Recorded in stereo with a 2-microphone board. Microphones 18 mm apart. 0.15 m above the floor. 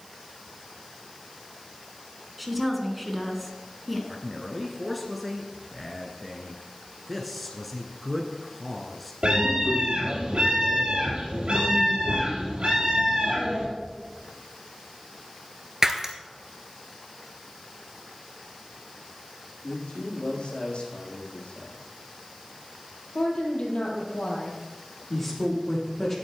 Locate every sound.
2.4 s a woman speaking: 5° right (ahead or behind), 1.8 m
4.1 s a man speaking: 5° left (ahead or behind), 1.4 m
9.2 s a scream: 70° right (ahead or behind), 4.5 m
15.8 s breaking glass: 20° right (ahead or behind), 1.0 m
19.6 s a man speaking: 65° left (ahead or behind), 6 m
23.1 s a woman speaking: 70° left (ahead or behind), 3 m
25.1 s a woman speaking: 10° left (ahead or behind), 5 m